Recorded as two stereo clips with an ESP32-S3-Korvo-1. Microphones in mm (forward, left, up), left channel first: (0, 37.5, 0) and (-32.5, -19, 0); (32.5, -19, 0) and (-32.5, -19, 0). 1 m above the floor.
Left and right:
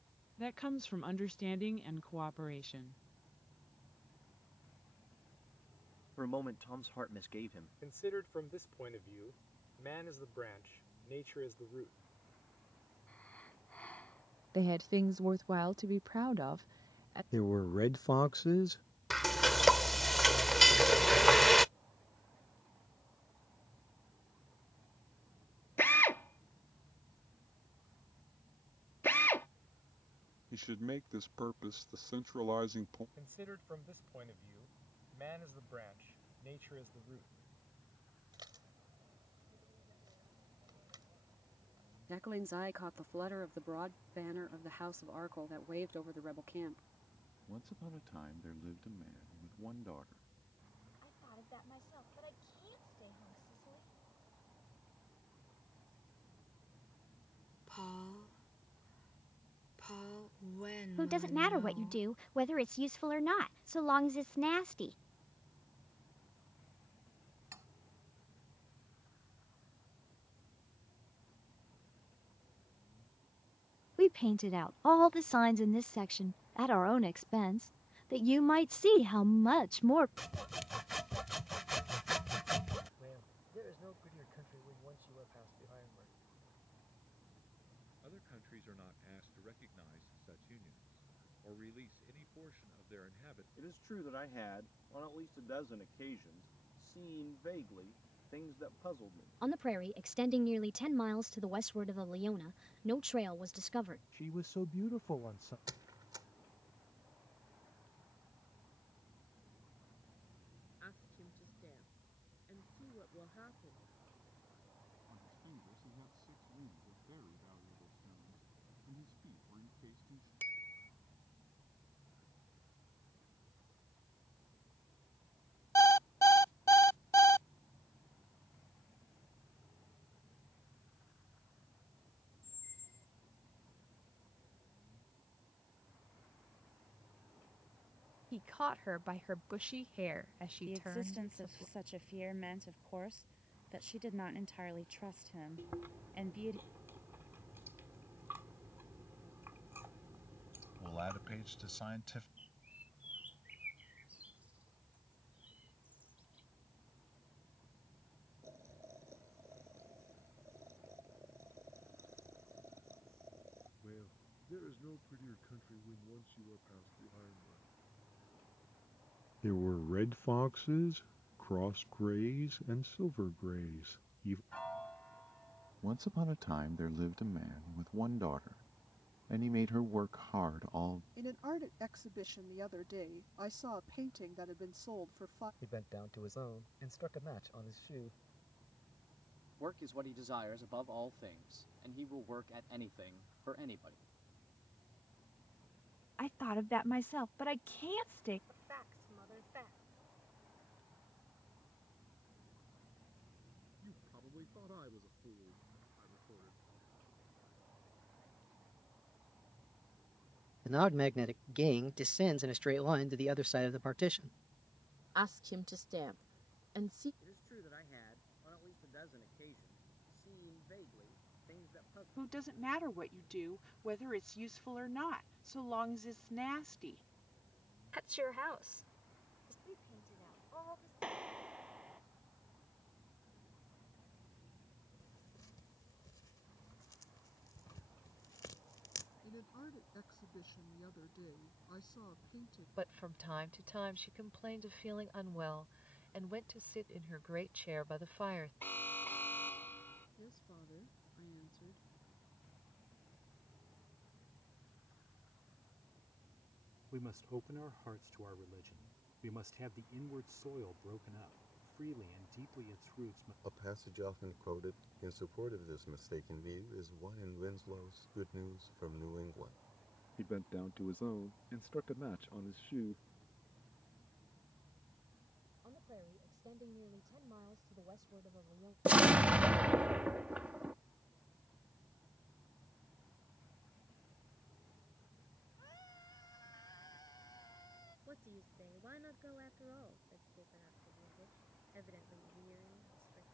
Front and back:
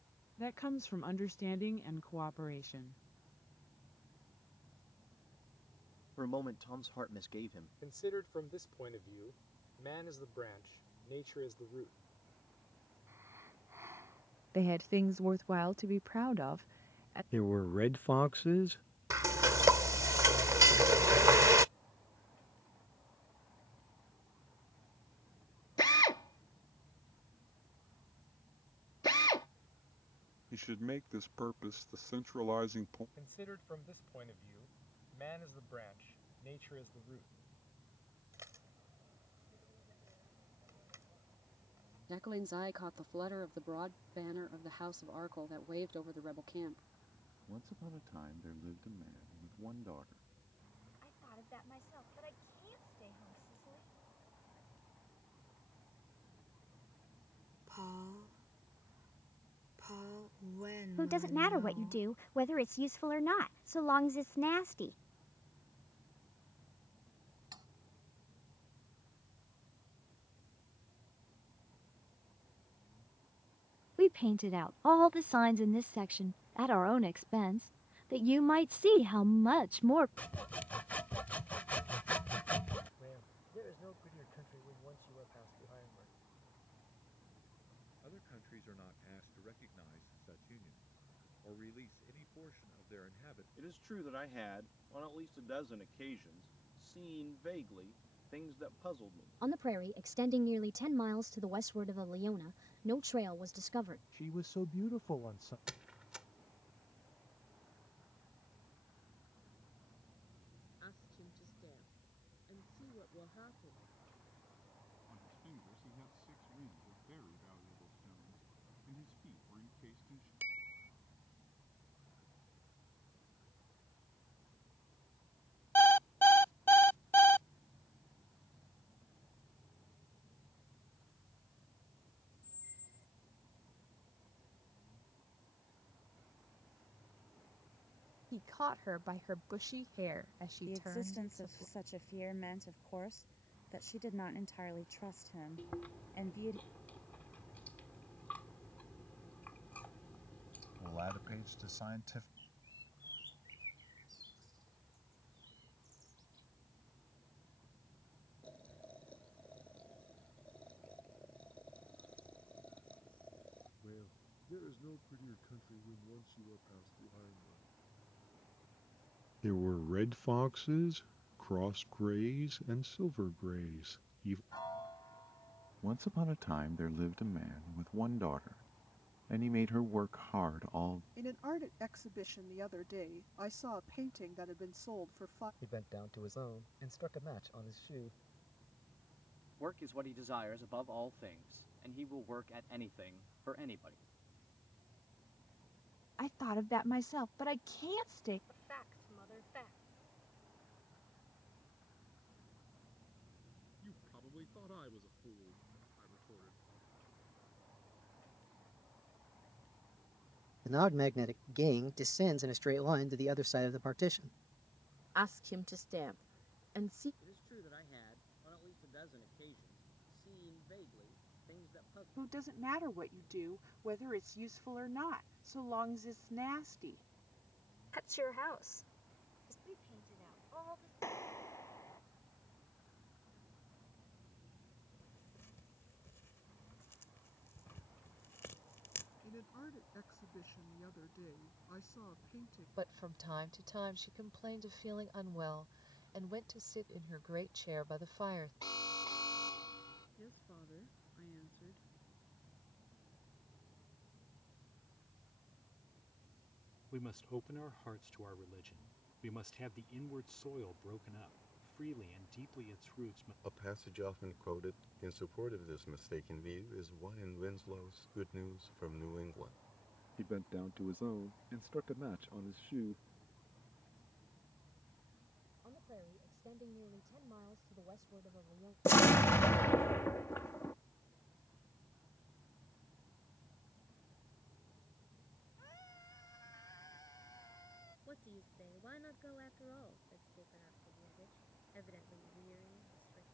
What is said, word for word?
That comes from understanding and cooperation. For a moment, Tom's heart misgave him. Considered from this point of view, man is the branch, nature is the root. They had things worthwhile to be proud of. There were red foxes, he should make this purpose the centralizing point. Considered from this point of view, man is the branch, nature is the root. Jacqueline's eye caught the flutter of the broad banner of the House of Arkell that waved over the rebel camp. Once upon a time, there lived a man with one daughter. I thought of that myself, but I can't stay home, Cicely. Paul. Paul, when? Well, it doesn't matter what you do, whether it's useful or not, so long as it's nasty. We painted out all the signs in this section at our own expense, that you might see how much more... Ma'am, there is no prettier country when once you are past the ironwork. Other countries are not asked to recognize such unions, or release any portion of their inhabitants. It is true that I had, on at least a dozen occasions, seen vaguely things that puzzled me. On the prairie, extending nearly ten miles to the westward of the Leona, no trail was discovered. She was so beautiful on some... Asked him to step and see what will happen. On his fingers he had six rings of very valuable stones, and his feet were encased in... He caught her by her bushy hair as she the turned. The existence of such a fear meant, of course, that she did not entirely trust him, and viewed... We'll add a page to scientific... Well, there is no prettier country when once you are past the ironwork. There were red foxes, cross grays, and silver grays. Even Once upon a time there lived a man with one daughter, and he made her work hard all... In an art exhibition the other day, I saw a painting that had been sold for five... He bent down to his own and struck a match on his shoe. Work is what he desires above all things, and he will work at anything for anybody. I thought of that myself, but I can't stay... Facts, Mother, facts. You probably thought I was a fool, I retorted. The non-magnetic gang descends in a straight line to the other side of the partition. Ask him to stamp, and see... It is true that I had, on at least a dozen occasions, seen vaguely things that puzzle... Well, it doesn't matter what you do, whether it's useful or not, so long as it's nasty. That's your house. We painted out all the... In an art exhibition the other day, I saw a painting... But from time to time she complained of feeling unwell, and went to sit in her great chair by the fire. Yes, Father, I answered. We must open our hearts to our religion. We must have the inward soil broken up, freely and deeply its roots. A passage often quoted in support of this mistaken view is one in Winslow's Good News from New England. He bent down to his own and struck a match on his shoe. On the prairie, extending nearly ten miles to the westward of the Leona... What do you say? Why not go after all? Said Skipper after the visit, evidently weary of the strict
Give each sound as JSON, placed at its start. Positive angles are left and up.
{"t": 0.4, "sound": "a woman speaking", "azimuth_deg": -15}
{"t": 6.2, "sound": "a man speaking", "azimuth_deg": 0}
{"t": 7.8, "sound": "a man speaking", "azimuth_deg": 5}
{"t": 13.1, "sound": "breathing", "azimuth_deg": 130}
{"t": 14.5, "sound": "a woman speaking", "azimuth_deg": -135}
{"t": 17.3, "sound": "a man speaking", "azimuth_deg": 60}
{"t": 19.1, "sound": "frying", "azimuth_deg": 145}
{"t": 25.8, "sound": "a drill", "azimuth_deg": 5}
{"t": 30.5, "sound": "a man speaking", "azimuth_deg": -135}
{"t": 33.2, "sound": "a man speaking", "azimuth_deg": -60}
{"t": 38.3, "sound": "dishes clattering", "azimuth_deg": -135}
{"t": 42.1, "sound": "a woman speaking", "azimuth_deg": -175}
{"t": 47.5, "sound": "a man speaking", "azimuth_deg": 145}
{"t": 51.0, "sound": "a woman speaking", "azimuth_deg": 55}
{"t": 57.7, "sound": "a woman speaking", "azimuth_deg": 135}
{"t": 61.0, "sound": "a woman speaking", "azimuth_deg": -10}
{"t": 67.5, "sound": "cutlery clinking", "azimuth_deg": -165}
{"t": 74.0, "sound": "a woman speaking", "azimuth_deg": 130}
{"t": 80.2, "sound": "sawing", "azimuth_deg": -35}
{"t": 83.0, "sound": "a man speaking", "azimuth_deg": -55}
{"t": 88.0, "sound": "a man speaking", "azimuth_deg": -55}
{"t": 93.6, "sound": "a man speaking", "azimuth_deg": 95}
{"t": 99.4, "sound": "a woman speaking", "azimuth_deg": 160}
{"t": 104.1, "sound": "a man speaking", "azimuth_deg": 20}
{"t": 105.7, "sound": "a squeak", "azimuth_deg": -100}
{"t": 110.8, "sound": "a woman speaking", "azimuth_deg": -5}
{"t": 115.1, "sound": "a man speaking", "azimuth_deg": -100}
{"t": 120.4, "sound": "a bell", "azimuth_deg": 120}
{"t": 125.8, "sound": "an alarm clock", "azimuth_deg": 45}
{"t": 132.4, "sound": "a squeak", "azimuth_deg": 115}
{"t": 138.3, "sound": "a woman speaking", "azimuth_deg": 165}
{"t": 140.7, "sound": "a woman speaking", "azimuth_deg": -45}
{"t": 145.6, "sound": "chewing", "azimuth_deg": -65}
{"t": 150.8, "sound": "a man speaking", "azimuth_deg": 145}
{"t": 152.4, "sound": "a bird", "azimuth_deg": 170}
{"t": 158.4, "sound": "boiling", "azimuth_deg": -70}
{"t": 163.8, "sound": "a man speaking", "azimuth_deg": -5}
{"t": 169.4, "sound": "a man speaking", "azimuth_deg": 95}
{"t": 174.5, "sound": "a piano", "azimuth_deg": -15}
{"t": 175.8, "sound": "a man speaking", "azimuth_deg": -130}
{"t": 181.2, "sound": "a woman speaking", "azimuth_deg": -140}
{"t": 185.6, "sound": "a man speaking", "azimuth_deg": 25}
{"t": 189.6, "sound": "a man speaking", "azimuth_deg": -125}
{"t": 196.2, "sound": "a woman speaking", "azimuth_deg": 5}
{"t": 198.5, "sound": "a woman speaking", "azimuth_deg": -70}
{"t": 203.8, "sound": "a man speaking", "azimuth_deg": -85}
{"t": 210.7, "sound": "a man speaking", "azimuth_deg": 170}
{"t": 215.2, "sound": "a woman speaking", "azimuth_deg": -135}
{"t": 217.2, "sound": "a man speaking", "azimuth_deg": 15}
{"t": 222.2, "sound": "a woman speaking", "azimuth_deg": 140}
{"t": 227.9, "sound": "a woman speaking", "azimuth_deg": -50}
{"t": 229.7, "sound": "a woman speaking", "azimuth_deg": 110}
{"t": 231.0, "sound": "a clap", "azimuth_deg": -45}
{"t": 235.0, "sound": "tearing paper", "azimuth_deg": 45}
{"t": 239.2, "sound": "a woman speaking", "azimuth_deg": 45}
{"t": 242.8, "sound": "a woman speaking", "azimuth_deg": 170}
{"t": 248.6, "sound": "an alarm", "azimuth_deg": 0}
{"t": 250.2, "sound": "a woman speaking", "azimuth_deg": 65}
{"t": 256.9, "sound": "a man speaking", "azimuth_deg": -80}
{"t": 263.4, "sound": "a man speaking", "azimuth_deg": -100}
{"t": 270.2, "sound": "a man speaking", "azimuth_deg": 120}
{"t": 275.6, "sound": "a woman speaking", "azimuth_deg": -145}
{"t": 278.9, "sound": "an explosion", "azimuth_deg": -50}
{"t": 285.6, "sound": "a scream", "azimuth_deg": 35}
{"t": 288.1, "sound": "a woman speaking", "azimuth_deg": -65}